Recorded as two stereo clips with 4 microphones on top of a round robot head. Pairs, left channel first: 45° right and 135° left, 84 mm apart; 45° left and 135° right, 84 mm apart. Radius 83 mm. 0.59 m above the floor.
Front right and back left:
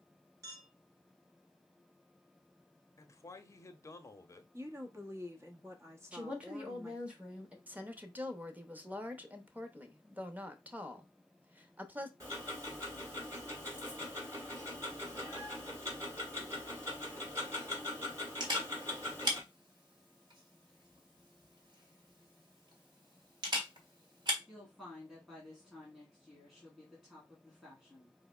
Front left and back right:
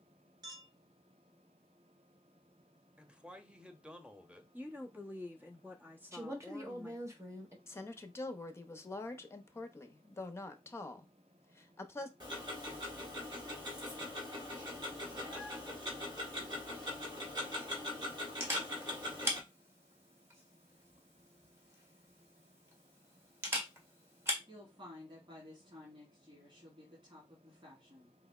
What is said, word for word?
And why he had done all of it. You don't believe in what I saw. She went to the old man's room. And Senator Dilworthy was large and portly, though not tall. A pleasant... You'll find that by this time next year, she'll be at the top of the fashion.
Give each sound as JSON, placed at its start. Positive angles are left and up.
{"t": 0.4, "sound": "a clink", "azimuth_deg": -175, "distance_m": 1.5}
{"t": 3.0, "sound": "a man speaking", "azimuth_deg": -65, "distance_m": 0.8}
{"t": 4.5, "sound": "a woman speaking", "azimuth_deg": 165, "distance_m": 1.2}
{"t": 6.1, "sound": "a woman speaking", "azimuth_deg": -160, "distance_m": 1.4}
{"t": 7.7, "sound": "a woman speaking", "azimuth_deg": 80, "distance_m": 0.8}
{"t": 12.2, "sound": "ticking", "azimuth_deg": -170, "distance_m": 2.0}
{"t": 18.4, "sound": "a camera shutter", "azimuth_deg": 165, "distance_m": 1.5}
{"t": 24.5, "sound": "a woman speaking", "azimuth_deg": -140, "distance_m": 1.7}